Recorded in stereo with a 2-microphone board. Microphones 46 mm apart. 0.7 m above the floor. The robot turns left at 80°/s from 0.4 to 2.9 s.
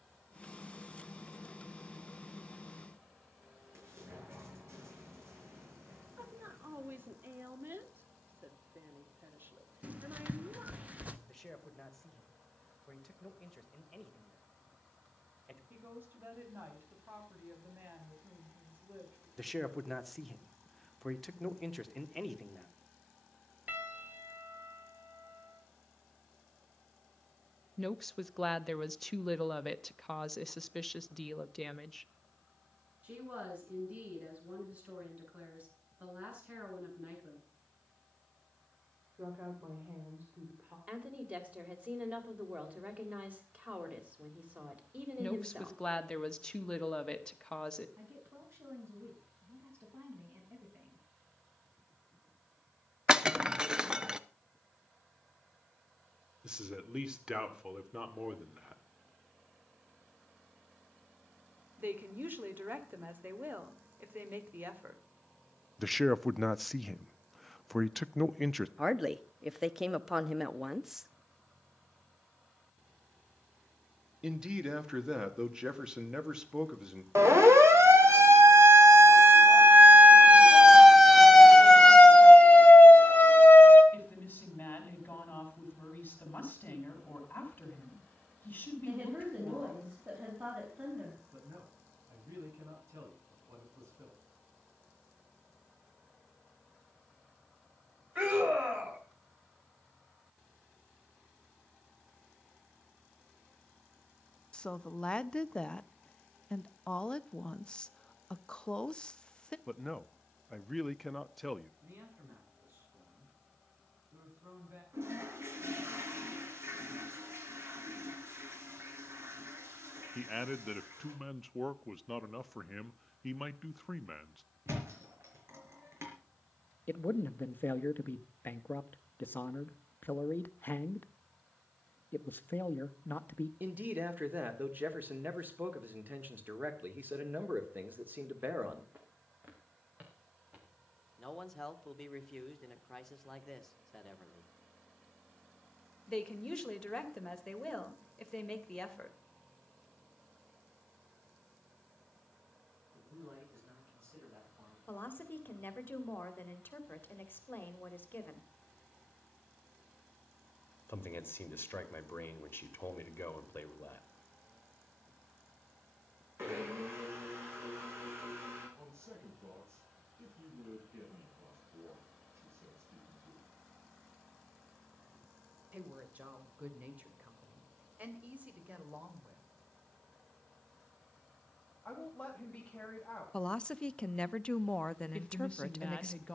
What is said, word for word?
"I'm not always an ailment," said Fanny pettishly, "and I am not." The sheriff would not see him, for he took no interest in anything there. And he goes to bed at night, the property of the man with whom he has lived. The sheriff would not see him, for he took no interest in anything there. Nopes was glad there was too little of it to cause a suspicious deal of damage. She was, indeed, as one historian declares, the last heroine of knighthood. Struck out my hands through the pocket. Anthony Dexter had seen enough of the world to recognize cowardice when he saw it, even in Nopes himself. was glad there was too little of it to cause it. I get twelve shillings a week. He has to find me and everything. This is at least doubtful, if not more than that. They can usually direct them as they will, if they make the effort. The sheriff would not see him, for he took no interest. Hardly, if they came upon him at once. Indeed, after that, though Jefferson never spoke of his... In- if the missing man had gone off with Maurice the Mustanger, or after him, he should be... They had heard the noise, but had thought it thunder. But no, I really cannot tell you of what it was filled. So the lad did that, and all at once, a close thing... But no, I really cannot tell you. The aftermath of the storm, we were thrown back... He added that if two men's work was not enough for him, he might do three men's. It wouldn't have been failure to be bankrupt, dishonored, pilloried, hanged. It was failure not to be... Indeed, after that, though Jefferson never spoke of his intentions directly, he said a number of things that seemed to bear on. No one's help will be refused in a crisis like this, said Everly. They can usually direct them as they will, if they make the effort. The blue light does not consider that form. Philosophy can never do more than interpret and explain what is given. Something had seemed to strike my brain when she told me to go and play roulette. On second thoughts, if you would get me across the board, she said, speaking to him. They were a jolly, good-natured company, and easy to get along with. I won't let him be carried out. Philosophy can never do more than if interpret and explain.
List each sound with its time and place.
3.4 s an explosion: 65° right (ahead or behind), 8 m
6.2 s a woman speaking: 45° right (ahead or behind), 1.5 m
9.8 s writing: 30° right (ahead or behind), 1.1 m
11.3 s a man speaking: 10° left (ahead or behind), 2.5 m
15.7 s a woman speaking: 45° right (ahead or behind), 4.5 m
19.4 s a man speaking: centre (ahead or behind), 1.3 m
23.7 s a piano: 35° right (ahead or behind), 2.5 m
27.8 s a woman speaking: 10° left (ahead or behind), 0.5 m
33.0 s a woman speaking: 35° right (ahead or behind), 8 m
39.2 s a woman speaking: 40° right (ahead or behind), 3.5 m
40.9 s a woman speaking: 30° right (ahead or behind), 3.5 m
45.2 s a woman speaking: 15° left (ahead or behind), 1.5 m
48.0 s a woman speaking: 60° right (ahead or behind), 6 m
53.1 s breaking glass: 20° right (ahead or behind), 0.7 m
56.4 s a man speaking: 20° right (ahead or behind), 2 m
61.8 s a woman speaking: 40° right (ahead or behind), 2 m
65.8 s a man speaking: centre (ahead or behind), 0.5 m
68.8 s a woman speaking: 5° right (ahead or behind), 0.8 m
74.2 s a man speaking: 15° right (ahead or behind), 1.5 m
77.2 s a siren: 75° right (ahead or behind), 3 m; by 83.8 s 45° left (ahead or behind), 3 m
83.9 s a woman speaking: 35° left (ahead or behind), 4.5 m
88.8 s a woman speaking: 45° right (ahead or behind), 5 m
91.3 s a man speaking: 85° right, 7 m
98.2 s a scream: 40° right (ahead or behind), 5.5 m
104.5 s a woman speaking: 20° left (ahead or behind), 0.6 m
109.7 s a man speaking: 5° left (ahead or behind), 0.6 m
111.8 s a man speaking: 50° right (ahead or behind), 7.5 m
114.9 s a toilet flushing: 65° right (ahead or behind), 3.5 m
120.2 s a man speaking: centre (ahead or behind), 0.6 m
124.7 s a thud: 65° right (ahead or behind), 4 m
126.9 s a man speaking: 45° left (ahead or behind), 0.8 m
133.6 s a man speaking: 40° right (ahead or behind), 1.9 m
138.9 s footsteps: 45° right (ahead or behind), 3 m; by 141.1 s 25° right (ahead or behind), 5.5 m
141.2 s a man speaking: 10° left (ahead or behind), 1.4 m
146.1 s a woman speaking: 15° left (ahead or behind), 2.5 m
152.9 s a man speaking: 60° right (ahead or behind), 8 m
154.9 s a woman speaking: 45° left (ahead or behind), 2 m
160.9 s a man speaking: 50° left (ahead or behind), 1.8 m
166.4 s a blender: 65° right (ahead or behind), 6.5 m
168.8 s a man speaking: 65° right (ahead or behind), 9.5 m
175.7 s a woman speaking: 30° right (ahead or behind), 3 m
181.8 s a woman speaking: 20° left (ahead or behind), 3.5 m
183.3 s a woman speaking: 25° left (ahead or behind), 0.6 m
185.1 s a woman speaking: 25° left (ahead or behind), 1.0 m